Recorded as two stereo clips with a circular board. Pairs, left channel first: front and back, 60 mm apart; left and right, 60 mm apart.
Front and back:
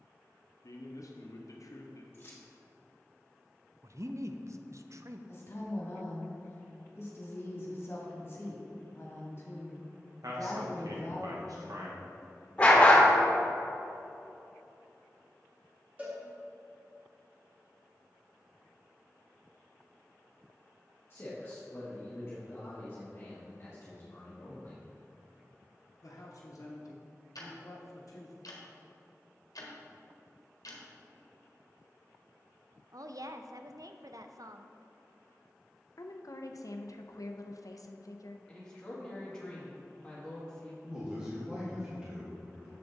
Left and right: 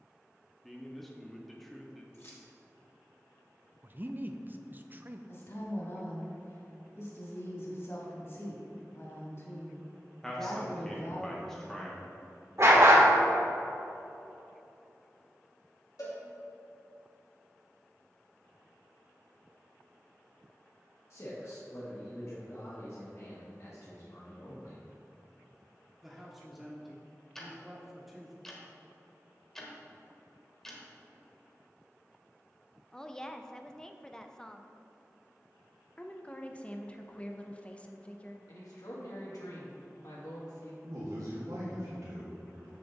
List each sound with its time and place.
0.6 s a man speaking: 5° left, 1.0 m
2.1 s keys jangling: 50° left, 1.4 m
3.8 s a man speaking: 145° right, 0.6 m
5.3 s a woman speaking: 50° left, 2 m
10.2 s a man speaking: 175° left, 1.3 m
12.6 s a dog barking: 65° right, 1.4 m
16.0 s a cowbell: 115° left, 2 m
21.1 s a man speaking: 50° left, 1.3 m
26.0 s a man speaking: straight ahead, 1.1 m
27.4 s ticking: 10° left, 1.3 m
32.9 s a woman speaking: 170° left, 0.5 m
36.0 s a woman speaking: 20° left, 0.6 m
38.5 s a woman speaking: 75° left, 2 m
40.8 s a man speaking: 105° right, 1.7 m